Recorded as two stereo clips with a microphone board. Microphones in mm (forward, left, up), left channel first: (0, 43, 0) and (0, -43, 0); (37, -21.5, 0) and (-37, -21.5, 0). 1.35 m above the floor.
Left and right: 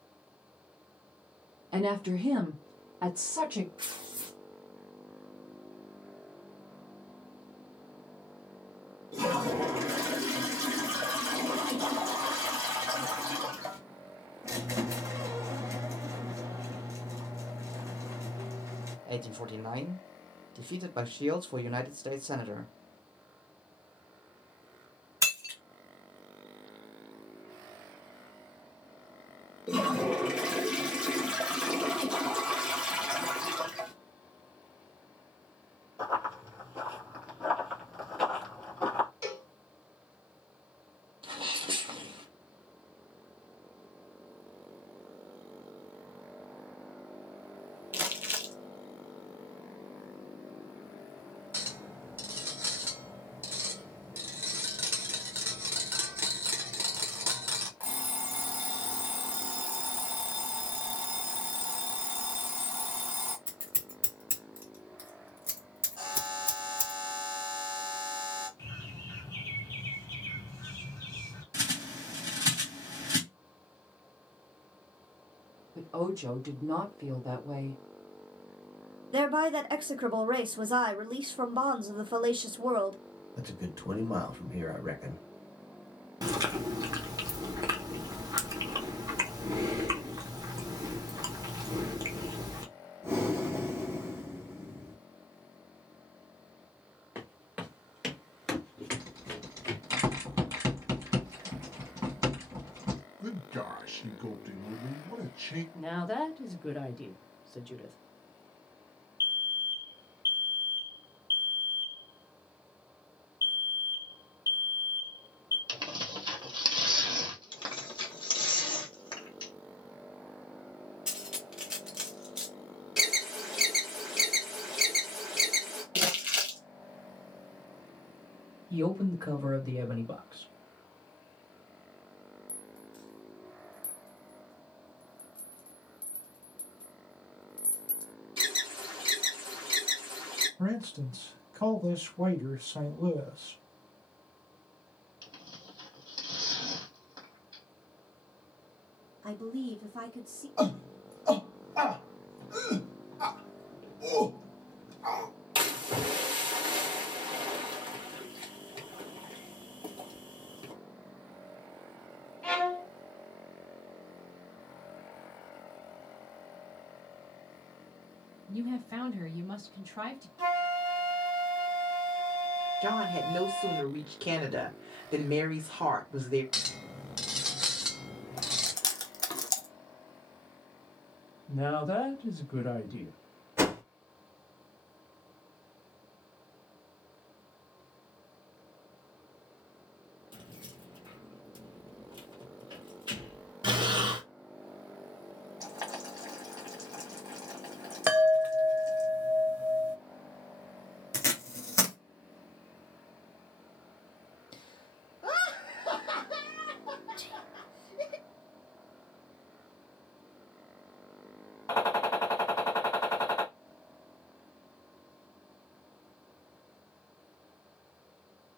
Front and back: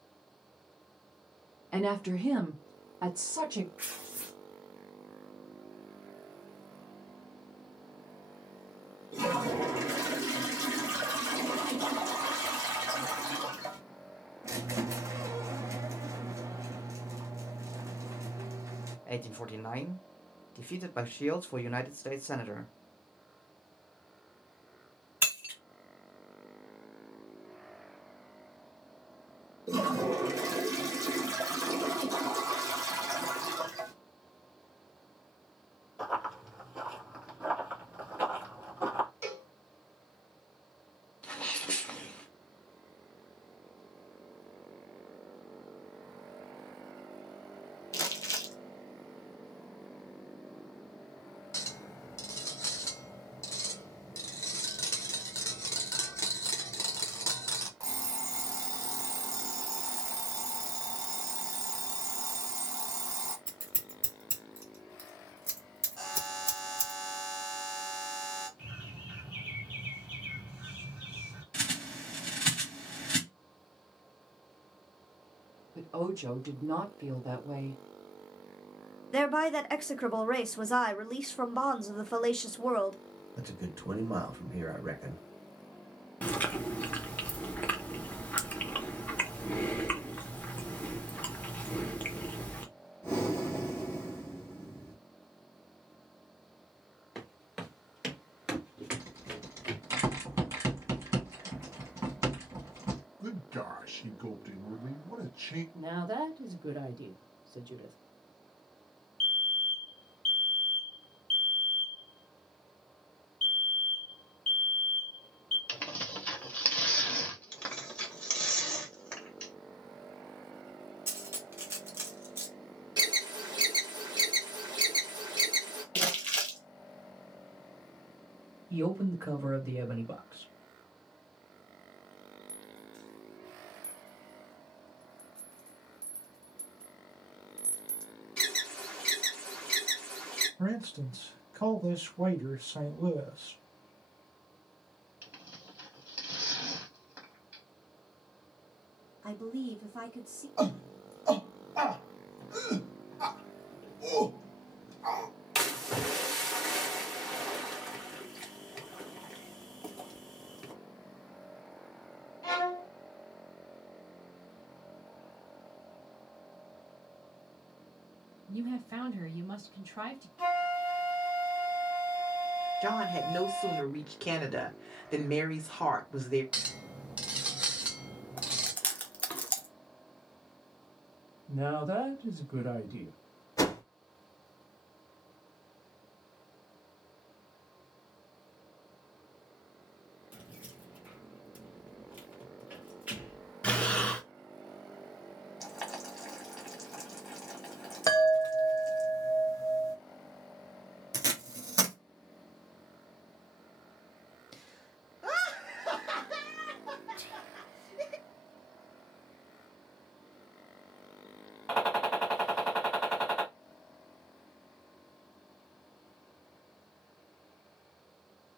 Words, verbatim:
And after him, at such a... eighteen forty-nine, defeated by Shields for United States Senator. But Ojo did not feel that way. Thereby that execrable race was I, released from bonds of the fallacious world. That's a good twenty miles from here, I reckon. Good gosh, he gulped inwardly. What a change. Now that is a good idea, said Judith. He opened the cover of the ebony box. For instance, call this waiter Saint Louis. I believe if I could see... Uh, uh, uh, uh, uh, oh, uh. You have found her. You must contrive to... John had no sooner reached Canada than Mary's heart was there. Now that is a good idea.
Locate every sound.
1.7 s a woman speaking: 75° right, 0.7 m; by 3.7 s 155° right, 1.2 m
3.8 s tearing paper: 110° right, 0.8 m
9.1 s a toilet flushing: 135° right, 1.5 m
14.4 s a squeak: 140° right, 0.5 m
19.1 s a man speaking: 70° right, 0.7 m
25.2 s breaking glass: 130° right, 1.8 m
29.7 s a toilet flushing: 165° right, 0.6 m
36.0 s running footsteps: 90° right, 1.6 m; by 39.1 s 150° left, 1.7 m
39.2 s a cowbell: 135° right, 1.7 m
41.2 s a sneeze: 75° right, 0.8 m
47.9 s crumpling: 30° right, 0.5 m
51.5 s a clink: 35° right, 0.6 m
57.8 s an alarm clock: 155° right, 0.6 m
63.5 s scissors: 140° right, 1.8 m
66.0 s a buzzer: 80° right, 1.2 m
68.6 s a bird: 115° left, 1.4 m
71.5 s a bird: 75° right, 1.5 m
75.8 s a woman speaking: 140° right, 1.2 m
79.1 s a woman speaking: 85° right, 0.5 m
83.4 s a man speaking: 130° right, 1.4 m
86.2 s chewing: 65° right, 0.7 m
93.0 s breathing: 45° right, 1.1 m
97.2 s footsteps: 85° right, 1.4 m; by 99.8 s 120° left, 1.7 m
98.9 s a rattle: 135° right, 1.6 m
103.2 s a man speaking: 135° right, 1.5 m
105.7 s a woman speaking: 175° left, 0.7 m
109.2 s a fire alarm: 80° right, 1.3 m
115.7 s tearing paper: 70° right, 0.8 m
117.5 s tearing paper: 75° left, 0.9 m
121.1 s cutlery clinking: 165° right, 0.8 m
123.0 s an alarm: 175° right, 1.1 m
126.0 s crumpling: 45° right, 1.2 m
128.7 s a man speaking: 130° right, 1.4 m
132.5 s a rattle: 75° left, 0.6 m
138.4 s an alarm: 75° right, 1.0 m
140.6 s a man speaking: 135° right, 1.5 m
145.2 s tearing paper: 115° right, 1.3 m
149.2 s a woman speaking: 125° right, 1.0 m
150.6 s a shout: 130° right, 1.5 m
155.6 s a splash: 85° right, 1.0 m
162.4 s a violin: 15° left, 0.7 m
168.5 s a woman speaking: 135° right, 1.5 m
170.4 s a flute: 120° right, 1.6 m
172.8 s a woman speaking: 80° right, 1.0 m
176.5 s a clink: 155° right, 0.6 m
178.4 s chewing: 60° left, 0.5 m
181.5 s a woman speaking: 135° left, 1.2 m
183.6 s a whoosh: 35° right, 0.5 m
190.3 s keys jangling: 110° right, 0.9 m
193.6 s breathing: 70° right, 0.6 m
195.6 s boiling: 90° right, 1.6 m
198.1 s a chime: 25° right, 0.6 m
201.1 s tape being pulled: 145° left, 0.7 m
204.5 s laughter: 85° left, 0.6 m
207.2 s whispering: 115° left, 0.7 m
211.7 s a gunshot: 85° left, 1.4 m